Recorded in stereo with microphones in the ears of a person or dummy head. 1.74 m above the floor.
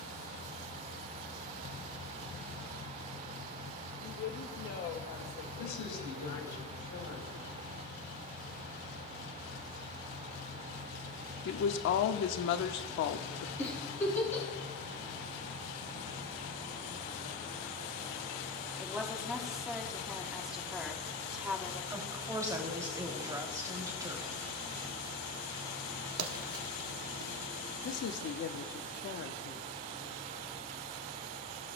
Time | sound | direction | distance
4.0 | a woman speaking | 45° left (ahead or behind) | 0.7 m
5.6 | a man speaking | 85° left | 3 m
11.4 | a woman speaking | 65° left (ahead or behind) | 0.7 m
13.6 | a giggle | 15° left (ahead or behind) | 3.5 m
18.8 | a woman speaking | 5° right (ahead or behind) | 1.3 m
21.9 | a woman speaking | 15° right (ahead or behind) | 1.1 m
26.2 | a splash | 75° right (ahead or behind) | 0.9 m
27.8 | a man speaking | 60° left (ahead or behind) | 0.7 m